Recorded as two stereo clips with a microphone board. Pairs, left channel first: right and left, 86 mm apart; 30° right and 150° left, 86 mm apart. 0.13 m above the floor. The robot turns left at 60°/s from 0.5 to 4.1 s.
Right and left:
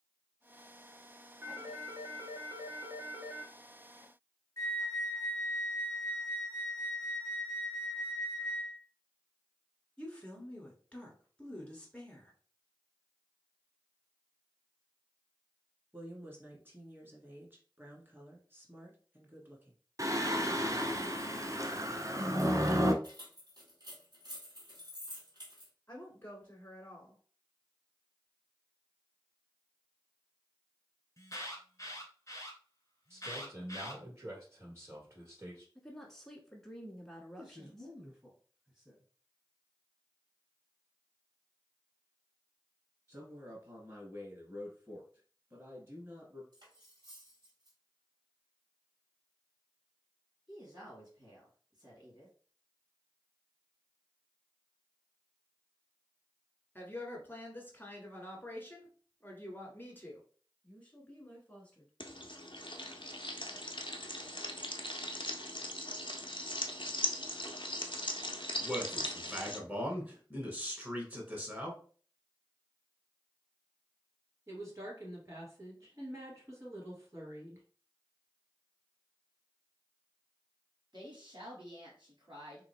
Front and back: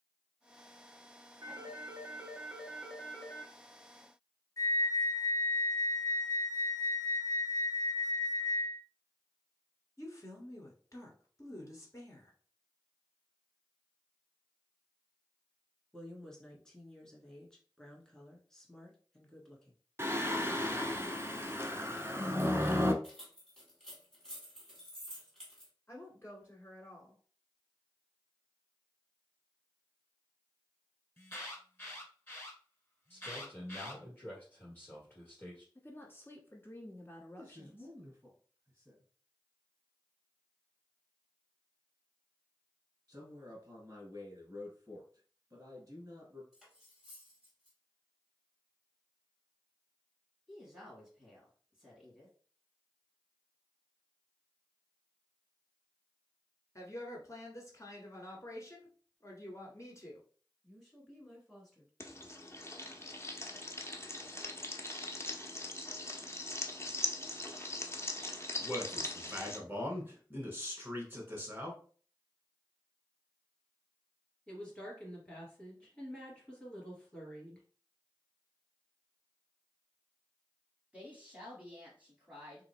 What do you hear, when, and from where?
1.4 s a phone ringing: 145° left, 0.9 m; by 3.5 s 20° left, 0.9 m
4.6 s a flute: 55° right, 0.9 m
10.0 s a woman speaking: 20° right, 1.4 m
15.9 s a woman speaking: 50° left, 1.2 m
20.0 s singing: 105° left, 0.5 m
23.0 s keys jangling: 55° left, 2.5 m
25.9 s a woman speaking: 55° right, 1.2 m
31.2 s an alarm: 80° right, 1.3 m
33.1 s a man speaking: 45° left, 2 m
35.8 s a woman speaking: 5° right, 1.2 m
37.4 s a man speaking: 140° left, 1.5 m
43.1 s a man speaking: 125° left, 1.6 m
46.5 s cutlery clinking: 65° left, 2.5 m
50.5 s a woman speaking: 60° left, 3 m
56.8 s a woman speaking: 40° right, 1.2 m
60.6 s a woman speaking: 125° right, 1.0 m
62.0 s frying: 85° right, 0.6 m
68.6 s a man speaking: 130° left, 1.3 m
74.5 s a woman speaking: 50° left, 2 m
80.9 s a woman speaking: 75° left, 2.5 m